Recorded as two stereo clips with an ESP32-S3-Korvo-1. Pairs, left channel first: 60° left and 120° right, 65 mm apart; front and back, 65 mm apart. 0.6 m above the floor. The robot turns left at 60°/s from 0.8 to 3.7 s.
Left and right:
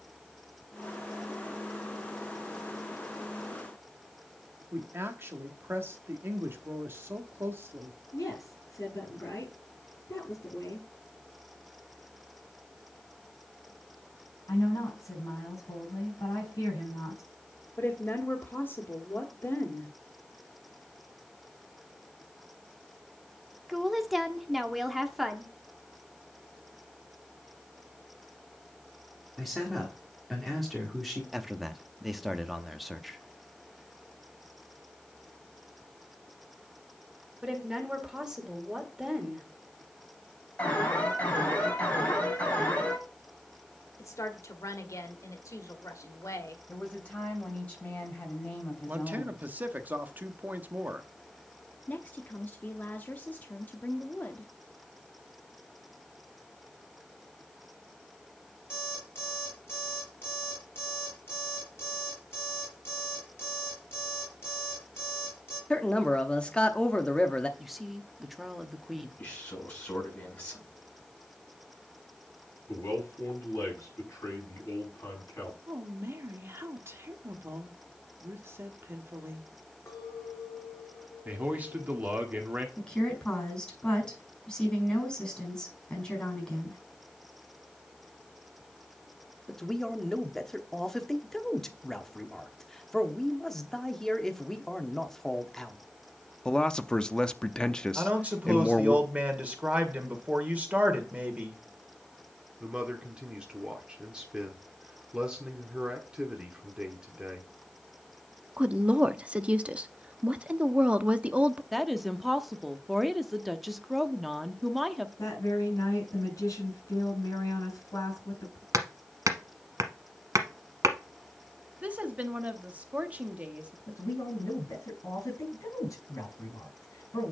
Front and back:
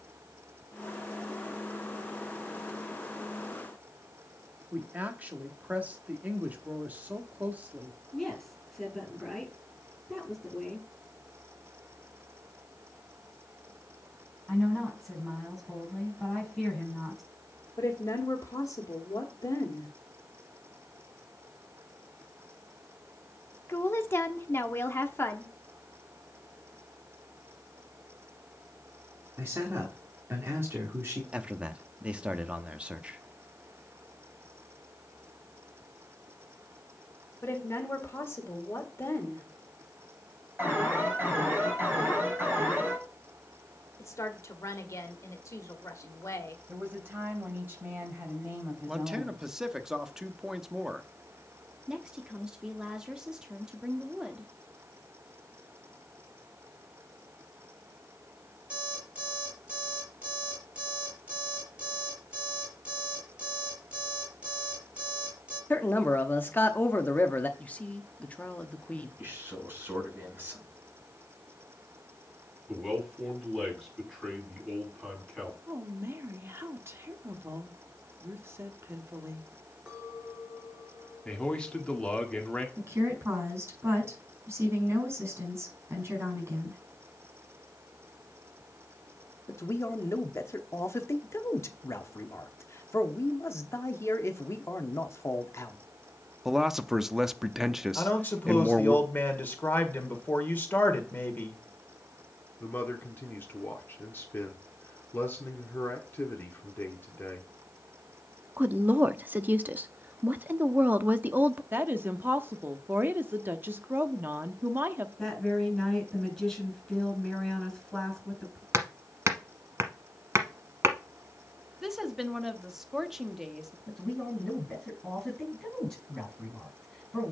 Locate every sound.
4.7 s a woman speaking: 135° right, 1.4 m
8.1 s a woman speaking: 90° left, 6 m
14.5 s a woman speaking: 90° left, 5.5 m
17.8 s a woman speaking: 5° left, 1.5 m
23.7 s a woman speaking: 35° right, 1.1 m
29.4 s a man speaking: 145° left, 1.6 m
31.3 s a man speaking: 150° left, 0.8 m
37.4 s a woman speaking: 40° right, 2 m
40.6 s an alarm: 125° left, 6.5 m
44.0 s a woman speaking: 35° left, 1.5 m
46.7 s a woman speaking: 125° left, 3.5 m
48.9 s a man speaking: 105° right, 0.8 m
51.9 s a woman speaking: 105° left, 0.8 m
58.7 s an alarm clock: 110° left, 5.5 m
65.7 s a man speaking: 5° left, 0.8 m
67.6 s a woman speaking: 35° right, 0.9 m
69.2 s a man speaking: 120° left, 6 m
72.7 s a man speaking: 100° left, 5.5 m
75.7 s a woman speaking: 150° right, 1.3 m
79.9 s a clink: 110° left, 4.5 m
81.2 s a man speaking: 70° right, 1.7 m
82.8 s a woman speaking: 135° left, 4.5 m
89.5 s a man speaking: 20° right, 1.0 m
96.5 s a man speaking: 105° left, 0.6 m
98.0 s a man speaking: 55° right, 1.9 m
102.6 s a man speaking: 45° right, 1.2 m
108.6 s a woman speaking: 175° right, 0.6 m
111.7 s a woman speaking: 150° left, 0.7 m
115.2 s a woman speaking: 85° left, 4.5 m
118.7 s hammering: 140° right, 1.2 m
121.8 s a woman speaking: 105° right, 0.9 m
123.9 s a man speaking: 85° left, 4 m